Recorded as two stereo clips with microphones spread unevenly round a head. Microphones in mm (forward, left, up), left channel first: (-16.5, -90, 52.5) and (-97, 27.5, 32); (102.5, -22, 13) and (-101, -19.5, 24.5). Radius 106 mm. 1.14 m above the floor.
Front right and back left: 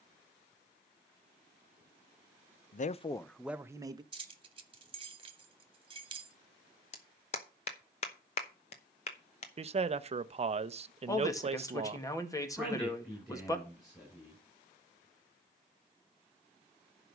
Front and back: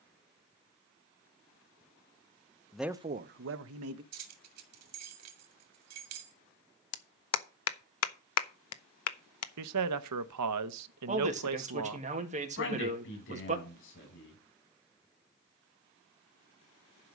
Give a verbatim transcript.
Therefore, whoever he may be. He said after a pause, in All no this place against law. Which he now invades so bitterly was but... said he.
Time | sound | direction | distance
2.7 | a man speaking | 85° right | 0.7 m
4.1 | keys jangling | straight behind | 2 m
6.9 | a clap | straight ahead | 0.8 m
9.6 | a man speaking | 170° left | 0.8 m
11.1 | a man speaking | 125° right | 2 m
12.6 | a man speaking | 35° left | 6 m